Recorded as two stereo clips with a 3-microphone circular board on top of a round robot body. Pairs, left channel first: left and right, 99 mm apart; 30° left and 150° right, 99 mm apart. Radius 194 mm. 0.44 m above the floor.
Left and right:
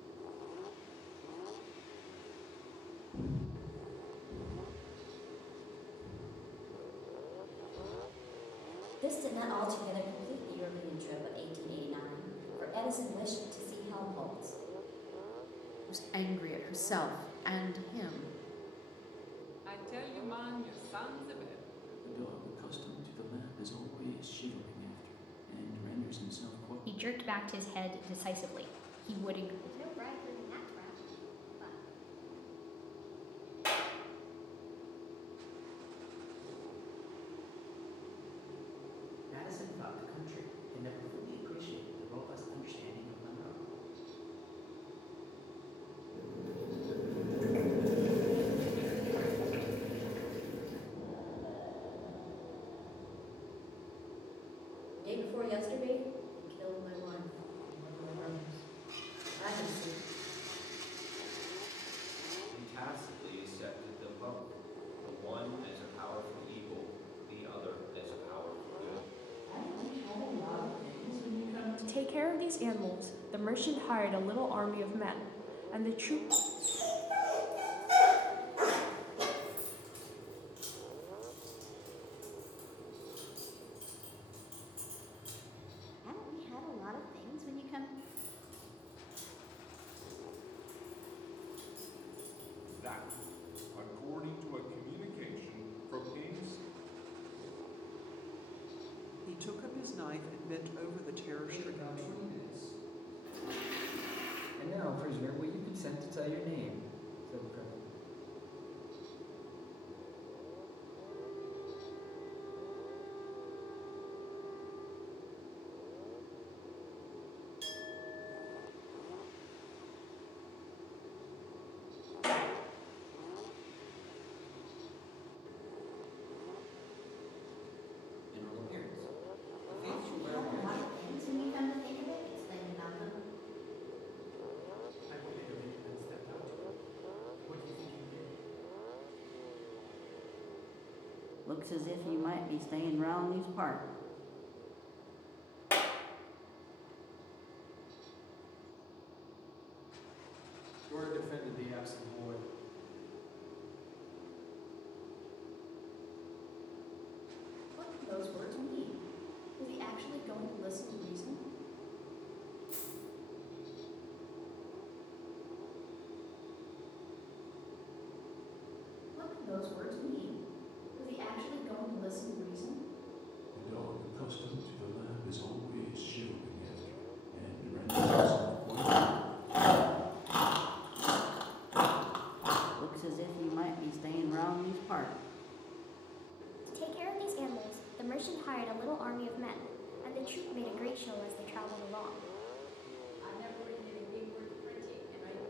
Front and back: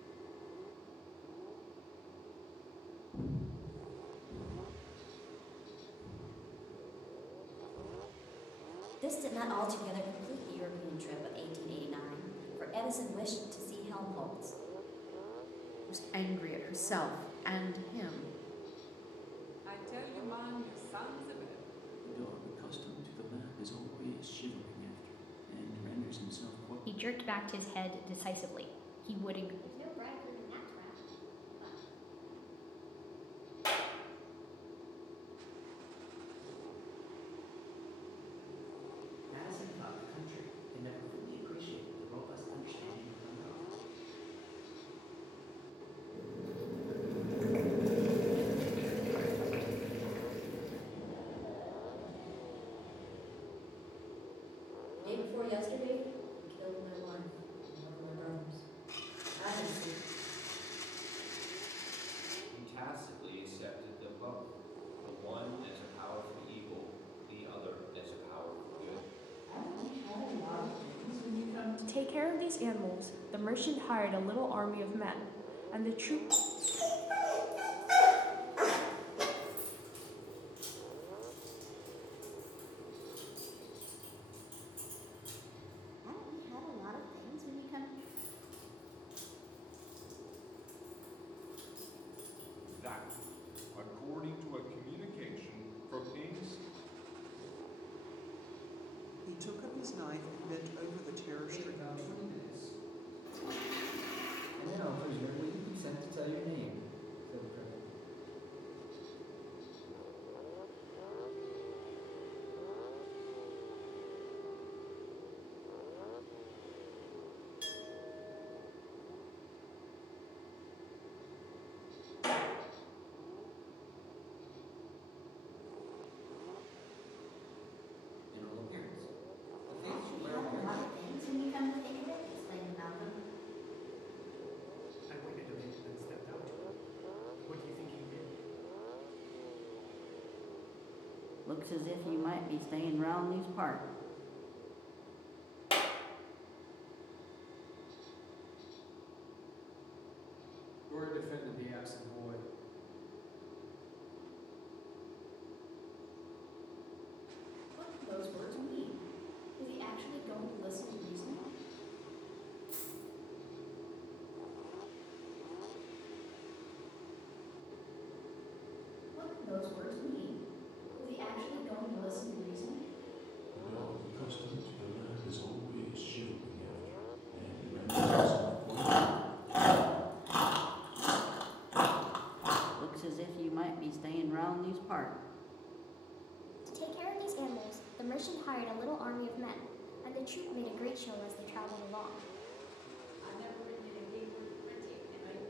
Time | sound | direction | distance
3.1 | breathing | 30° right | 1.7 m
9.0 | a woman speaking | 60° right | 1.4 m
15.9 | a woman speaking | 70° left | 0.8 m
19.6 | a woman speaking | 150° right | 1.0 m
22.0 | a man speaking | 55° left | 1.1 m
26.9 | a woman speaking | 30° right | 0.8 m
29.6 | a woman speaking | 145° right | 1.4 m
33.6 | a clap | 20° right | 2.5 m
39.3 | a man speaking | 135° right | 1.3 m
46.1 | boiling | 60° right | 0.8 m
50.9 | an explosion | 60° left | 0.5 m
55.0 | a woman speaking | 120° right | 2.5 m
58.9 | a blender | 30° right | 0.6 m
62.5 | a man speaking | 140° right | 2.0 m
69.5 | a woman speaking | 120° right | 2 m
71.8 | a woman speaking | 125° right | 0.8 m
76.3 | a dog barking | 65° right | 1.0 m
79.4 | keys jangling | 115° right | 2.5 m
86.0 | a woman speaking | 165° right | 0.8 m
88.0 | keys jangling | 70° right | 1.8 m
92.6 | a man speaking | 90° right | 1.3 m
99.3 | a woman speaking | 145° right | 0.8 m
101.5 | a man speaking | 80° right | 1.9 m
103.2 | a toilet flushing | 15° right | 1.4 m
104.6 | a man speaking | 135° right | 1.3 m
111.0 | a flute | 15° left | 1.1 m
117.6 | a clink | 75° right | 1.7 m
122.2 | a gunshot | 10° left | 1.3 m
128.3 | a man speaking | 110° right | 1.3 m
129.8 | a woman speaking | 40° right | 2.5 m
135.1 | a man speaking | 55° right | 1.9 m
141.5 | a man speaking | 115° right | 0.8 m
145.7 | a clap | 25° left | 1.1 m
150.9 | a man speaking | 10° left | 1.5 m
157.8 | a woman speaking | 135° right | 1.7 m
162.7 | a dropped coin | 115° right | 3 m
169.2 | a woman speaking | 20° right | 2.5 m
173.6 | a man speaking | 140° right | 2.5 m
177.9 | chewing | 45° left | 1.3 m
182.8 | a man speaking | 130° left | 0.7 m
186.7 | a woman speaking | 30° left | 0.8 m
193.2 | a woman speaking | 135° right | 1.9 m